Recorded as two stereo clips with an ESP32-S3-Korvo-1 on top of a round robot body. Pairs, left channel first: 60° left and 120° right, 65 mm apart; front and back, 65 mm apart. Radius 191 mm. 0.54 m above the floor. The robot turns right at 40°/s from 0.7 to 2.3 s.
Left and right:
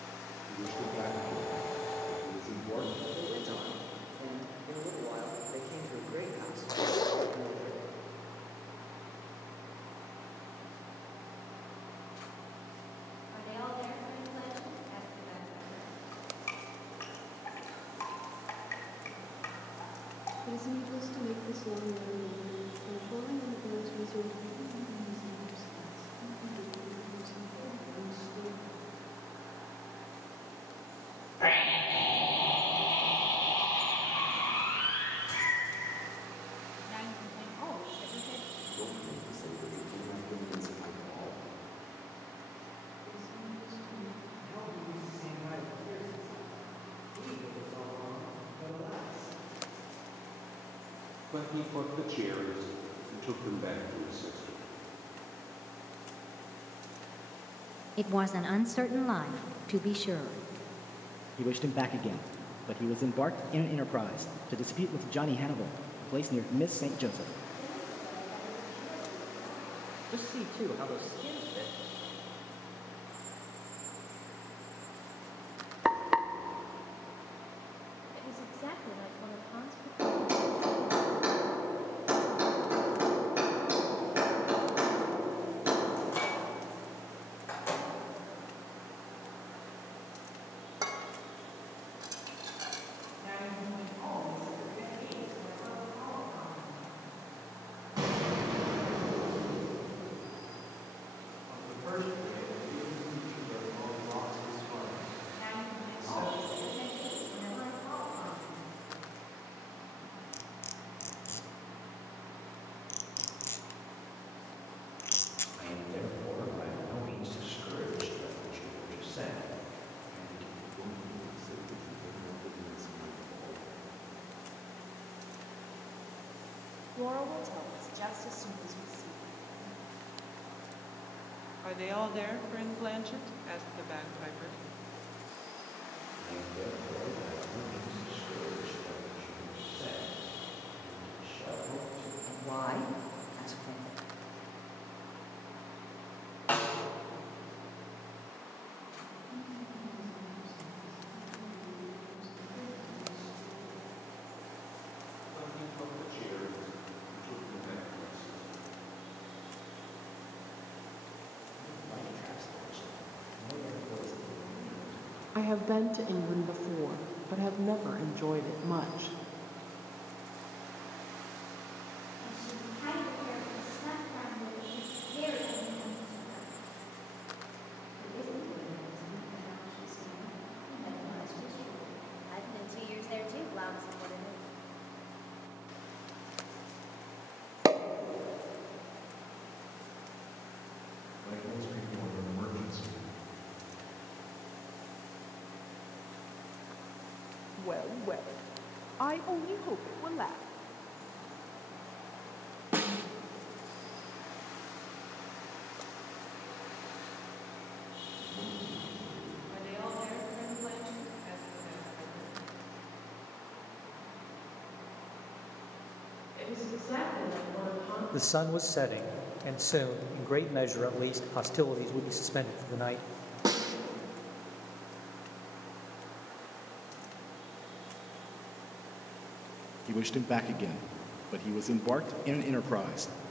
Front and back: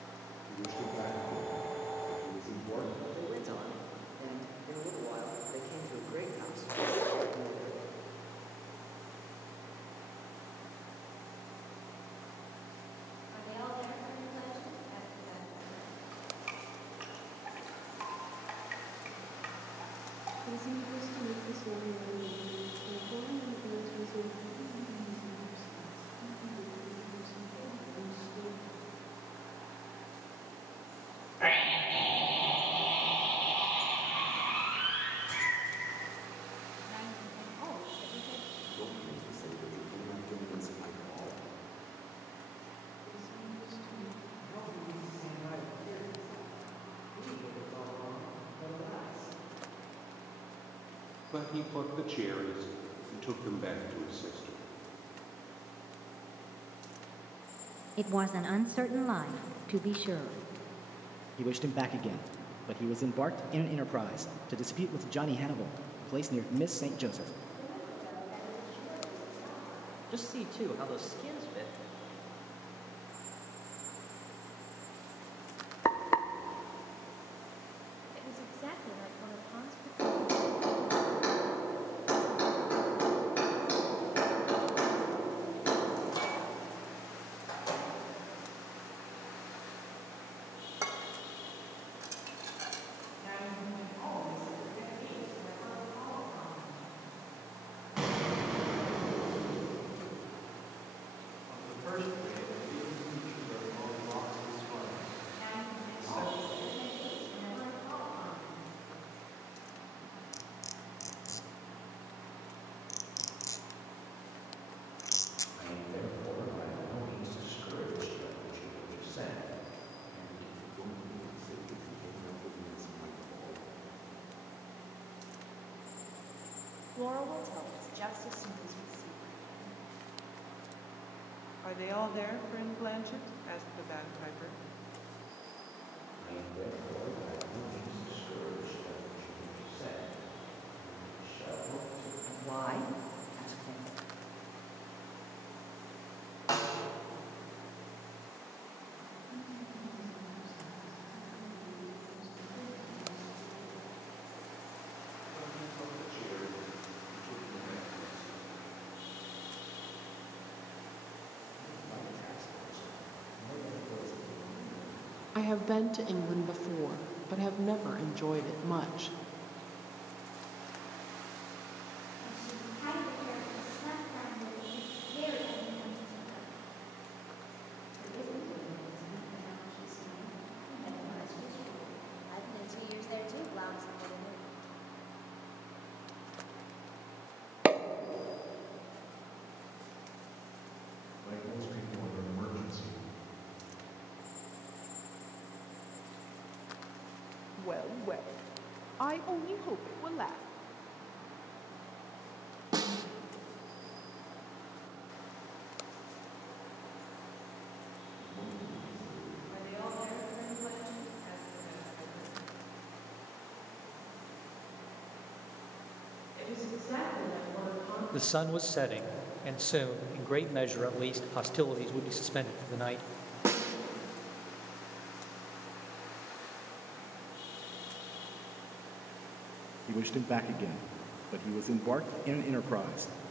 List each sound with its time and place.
0.5 s a man speaking: 20° right, 2 m; by 2.9 s 40° left, 2 m
3.0 s a man speaking: 145° right, 1.9 m
6.7 s a zipper: 60° left, 0.6 m
13.3 s a woman speaking: 20° left, 4 m
16.1 s dripping: 105° left, 1.5 m
20.5 s a woman speaking: 135° left, 1.2 m
24.4 s a woman speaking: 120° right, 3 m
31.4 s a scream: 60° left, 6.5 m
36.9 s a woman speaking: 130° left, 1.1 m
38.6 s a man speaking: 40° left, 2 m
43.0 s a woman speaking: 90° right, 2.0 m
44.4 s a man speaking: 50° right, 2.5 m
51.3 s a man speaking: 100° right, 1.3 m
58.0 s a woman speaking: 150° left, 0.9 m
61.4 s a man speaking: 105° left, 0.7 m
67.5 s a woman speaking: 60° left, 5.5 m
70.1 s a man speaking: 115° right, 1.2 m
75.8 s frying: 40° right, 0.8 m
78.1 s a woman speaking: 80° left, 1.1 m
80.0 s a thud: 65° right, 5 m
86.0 s a microwave: 5° left, 2 m
90.8 s dishes clattering: 135° right, 1.5 m
93.2 s a woman speaking: 65° right, 6 m
98.0 s an explosion: 95° right, 1.3 m
101.5 s a man speaking: 110° right, 4.5 m
105.3 s a woman speaking: 25° left, 5.5 m
110.3 s cutlery clinking: 15° left, 0.6 m
115.6 s a man speaking: 30° right, 3.5 m
120.6 s a man speaking: 135° right, 2.5 m
127.0 s a woman speaking: 130° right, 1.6 m
131.6 s a woman speaking: 45° right, 1.2 m
136.2 s a man speaking: 40° right, 2.5 m
142.3 s a woman speaking: 60° left, 1.6 m
146.5 s a snare drum: 5° left, 1.6 m
149.3 s a woman speaking: 10° right, 5 m
155.3 s a man speaking: 40° left, 6 m
161.5 s a man speaking: 20° right, 4 m
165.3 s a woman speaking: 95° right, 0.9 m
172.2 s a woman speaking: 20° left, 4 m
178.0 s a woman speaking: 50° left, 5 m
182.3 s a woman speaking: 5° left, 1.7 m
187.7 s a pop: 110° right, 0.6 m
191.2 s a man speaking: 35° left, 4 m
197.6 s a woman speaking: 50° left, 0.6 m
202.7 s a snare drum: straight behind, 0.8 m
208.2 s a man speaking: 60° right, 4 m
209.5 s a woman speaking: 45° right, 3 m
216.3 s a woman speaking: 30° left, 5 m
218.1 s a man speaking: 70° left, 0.8 m
223.4 s a snare drum: 130° right, 0.9 m
229.9 s a man speaking: 150° left, 0.9 m